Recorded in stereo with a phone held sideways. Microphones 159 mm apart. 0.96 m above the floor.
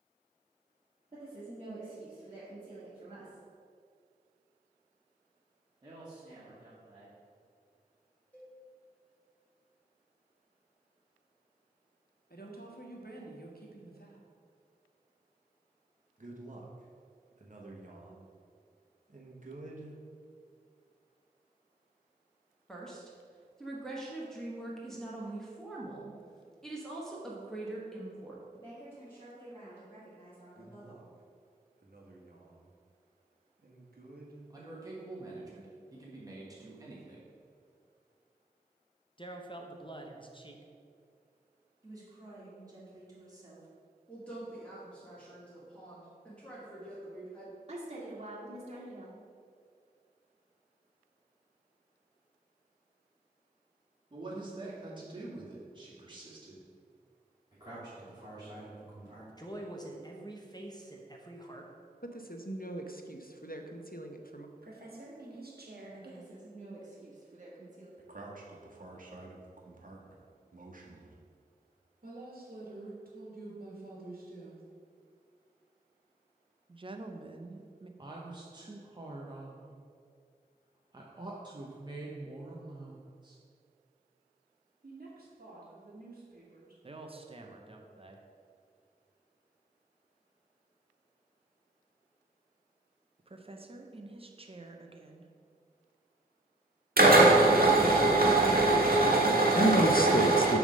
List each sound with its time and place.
1.1 s a woman speaking: 35° right (ahead or behind), 1.8 m
5.8 s a man speaking: 30° right (ahead or behind), 1.6 m
8.3 s a cowbell: 10° left (ahead or behind), 1.8 m
12.3 s a woman speaking: 75° left (ahead or behind), 1.2 m
16.2 s a man speaking: 55° right (ahead or behind), 1.2 m
22.7 s a woman speaking: 5° left (ahead or behind), 1.1 m
28.5 s a woman speaking: 20° left (ahead or behind), 2.5 m
30.5 s a man speaking: 75° right (ahead or behind), 1.2 m
34.5 s a man speaking: 20° right (ahead or behind), 1.4 m
39.2 s a man speaking: 30° left (ahead or behind), 0.7 m
41.8 s a woman speaking: 25° right (ahead or behind), 2 m
44.1 s a woman speaking: 10° left (ahead or behind), 1.7 m
47.7 s a woman speaking: 45° right (ahead or behind), 1.9 m
54.1 s a man speaking: 30° right (ahead or behind), 1.9 m
57.5 s a man speaking: 25° right (ahead or behind), 2.5 m
59.4 s a man speaking: 25° left (ahead or behind), 0.7 m
62.0 s a woman speaking: 65° left (ahead or behind), 0.7 m
64.6 s a woman speaking: 75° right (ahead or behind), 1.5 m
66.0 s a woman speaking: 50° right (ahead or behind), 1.3 m
68.0 s a man speaking: 60° right (ahead or behind), 1.4 m
72.0 s a woman speaking: 65° right (ahead or behind), 1.6 m
76.7 s a woman speaking: 35° right (ahead or behind), 0.5 m
78.0 s a woman speaking: 30° right (ahead or behind), 0.7 m
84.8 s a woman speaking: 65° right (ahead or behind), 1.5 m
86.8 s a man speaking: 35° right (ahead or behind), 0.7 m
93.2 s a woman speaking: 35° right (ahead or behind), 0.7 m
97.0 s a drill: 70° right (ahead or behind), 1.2 m
99.5 s a man speaking: 65° left (ahead or behind), 0.5 m